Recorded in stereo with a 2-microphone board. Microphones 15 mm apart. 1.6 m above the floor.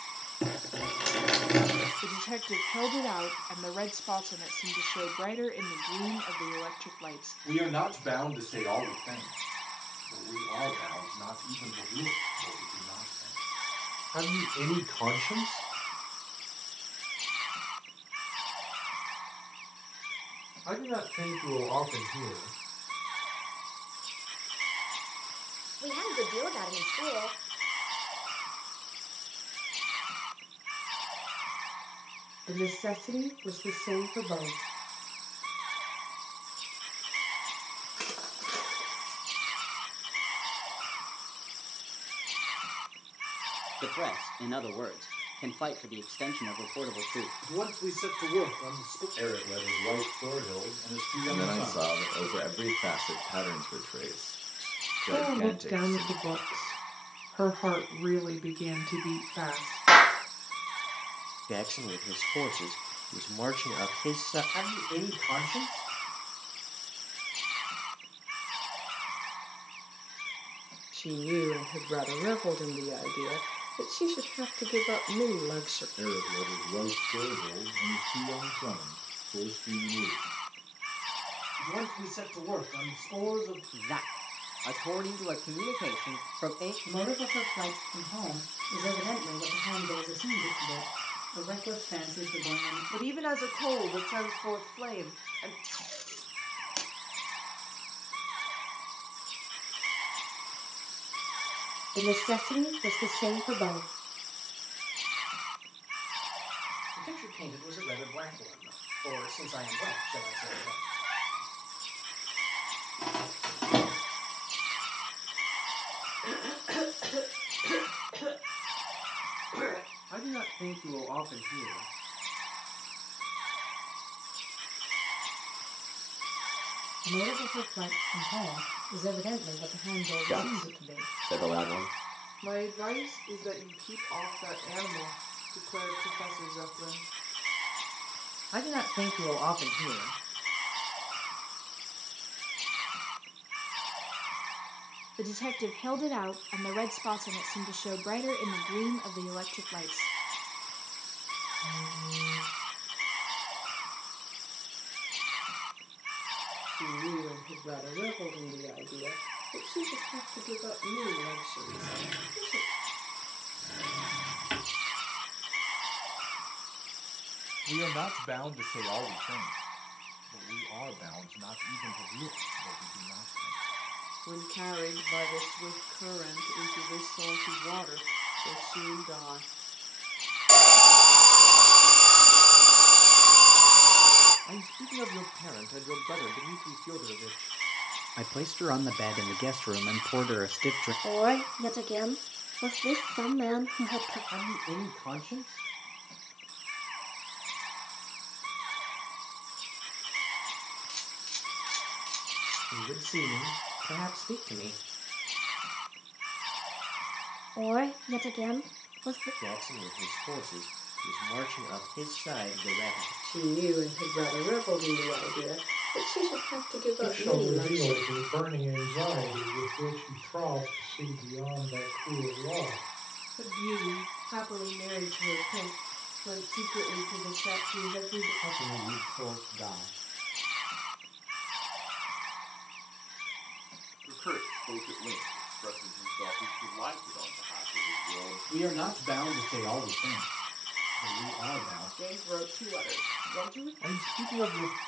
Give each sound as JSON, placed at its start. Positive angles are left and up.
{"t": 0.4, "sound": "dripping", "side_deg": 65, "distance_m": 3.5}
{"t": 2.0, "sound": "a woman speaking", "side_deg": 75, "distance_m": 0.7}
{"t": 7.4, "sound": "a man speaking", "side_deg": 80, "distance_m": 3.0}
{"t": 14.1, "sound": "a man speaking", "side_deg": 55, "distance_m": 1.7}
{"t": 20.6, "sound": "a man speaking", "side_deg": 70, "distance_m": 3.0}
{"t": 25.8, "sound": "a woman speaking", "side_deg": 30, "distance_m": 1.0}
{"t": 32.5, "sound": "a woman speaking", "side_deg": 0, "distance_m": 2.0}
{"t": 38.0, "sound": "crushing", "side_deg": 15, "distance_m": 2.5}
{"t": 43.8, "sound": "a man speaking", "side_deg": 50, "distance_m": 0.7}
{"t": 47.4, "sound": "a man speaking", "side_deg": 80, "distance_m": 3.5}
{"t": 49.2, "sound": "a man speaking", "side_deg": 60, "distance_m": 2.5}
{"t": 51.3, "sound": "a man speaking", "side_deg": 35, "distance_m": 1.1}
{"t": 55.1, "sound": "a woman speaking", "side_deg": 30, "distance_m": 2.0}
{"t": 59.9, "sound": "a clap", "side_deg": -15, "distance_m": 1.9}
{"t": 61.5, "sound": "a man speaking", "side_deg": 70, "distance_m": 0.9}
{"t": 64.5, "sound": "a man speaking", "side_deg": -15, "distance_m": 3.0}
{"t": 70.9, "sound": "a woman speaking", "side_deg": -5, "distance_m": 1.1}
{"t": 76.0, "sound": "a man speaking", "side_deg": 25, "distance_m": 1.2}
{"t": 81.6, "sound": "a man speaking", "side_deg": 90, "distance_m": 3.5}
{"t": 83.7, "sound": "a man speaking", "side_deg": -35, "distance_m": 0.8}
{"t": 86.8, "sound": "a woman speaking", "side_deg": 85, "distance_m": 3.0}
{"t": 92.9, "sound": "a woman speaking", "side_deg": 75, "distance_m": 1.3}
{"t": 95.6, "sound": "tape being pulled", "side_deg": 40, "distance_m": 0.8}
{"t": 102.0, "sound": "a woman speaking", "side_deg": 10, "distance_m": 1.7}
{"t": 107.0, "sound": "a man speaking", "side_deg": 10, "distance_m": 3.0}
{"t": 109.7, "sound": "a squeak", "side_deg": 70, "distance_m": 3.0}
{"t": 116.2, "sound": "a cough", "side_deg": -50, "distance_m": 1.6}
{"t": 120.1, "sound": "a man speaking", "side_deg": 80, "distance_m": 1.3}
{"t": 127.0, "sound": "a woman speaking", "side_deg": 20, "distance_m": 1.9}
{"t": 130.3, "sound": "a man speaking", "side_deg": -35, "distance_m": 0.7}
{"t": 132.4, "sound": "a woman speaking", "side_deg": 0, "distance_m": 3.0}
{"t": 138.5, "sound": "a man speaking", "side_deg": 5, "distance_m": 1.4}
{"t": 145.2, "sound": "a woman speaking", "side_deg": 40, "distance_m": 0.6}
{"t": 151.6, "sound": "a phone buzzing", "side_deg": 60, "distance_m": 2.0}
{"t": 156.7, "sound": "a woman speaking", "side_deg": -35, "distance_m": 1.5}
{"t": 161.6, "sound": "a drawer", "side_deg": -20, "distance_m": 2.5}
{"t": 167.7, "sound": "a man speaking", "side_deg": 25, "distance_m": 1.0}
{"t": 174.3, "sound": "a woman speaking", "side_deg": 60, "distance_m": 1.4}
{"t": 180.5, "sound": "an alarm", "side_deg": 50, "distance_m": 0.5}
{"t": 184.5, "sound": "a man speaking", "side_deg": 60, "distance_m": 0.9}
{"t": 188.2, "sound": "a man speaking", "side_deg": -50, "distance_m": 0.5}
{"t": 191.0, "sound": "a woman speaking", "side_deg": 30, "distance_m": 0.7}
{"t": 194.3, "sound": "a man speaking", "side_deg": 60, "distance_m": 0.9}
{"t": 200.9, "sound": "a camera shutter", "side_deg": 75, "distance_m": 2.0}
{"t": 202.7, "sound": "a man speaking", "side_deg": 20, "distance_m": 1.4}
{"t": 207.6, "sound": "a woman speaking", "side_deg": 5, "distance_m": 0.7}
{"t": 209.4, "sound": "a man speaking", "side_deg": 55, "distance_m": 1.1}
{"t": 213.2, "sound": "a woman speaking", "side_deg": 55, "distance_m": 1.5}
{"t": 217.0, "sound": "a man speaking", "side_deg": 80, "distance_m": 3.5}
{"t": 223.4, "sound": "a woman speaking", "side_deg": -5, "distance_m": 2.5}
{"t": 228.4, "sound": "a man speaking", "side_deg": -65, "distance_m": 1.6}
{"t": 234.1, "sound": "a man speaking", "side_deg": 75, "distance_m": 2.0}
{"t": 238.5, "sound": "a man speaking", "side_deg": 75, "distance_m": 3.5}
{"t": 242.0, "sound": "a woman speaking", "side_deg": 80, "distance_m": 3.0}
{"t": 243.8, "sound": "a man speaking", "side_deg": 45, "distance_m": 1.8}